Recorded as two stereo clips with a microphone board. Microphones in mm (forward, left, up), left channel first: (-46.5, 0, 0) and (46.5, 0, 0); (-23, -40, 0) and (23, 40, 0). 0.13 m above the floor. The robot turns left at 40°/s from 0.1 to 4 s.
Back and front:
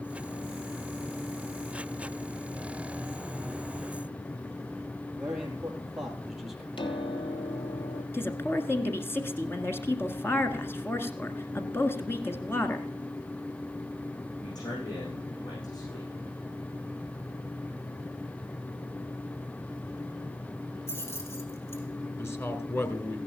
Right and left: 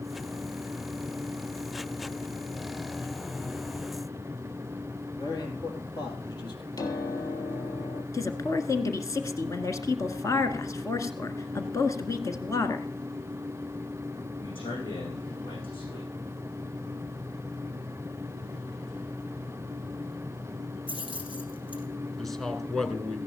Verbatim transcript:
Very important thought has just come up. 'Tis a poor thing to be sixty when there's people far past fourscore, a boast weak as water. He turned in and went to sleep. This hot weather we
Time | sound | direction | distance
5.1 | a man speaking | 85° right | 4 m
6.8 | a piano | 170° right | 1.5 m
8.1 | a woman speaking | 135° right | 1.5 m
14.4 | a man speaking | 135° right | 9.5 m
20.9 | keys jangling | 120° right | 3 m
22.2 | a man speaking | 155° left | 1.6 m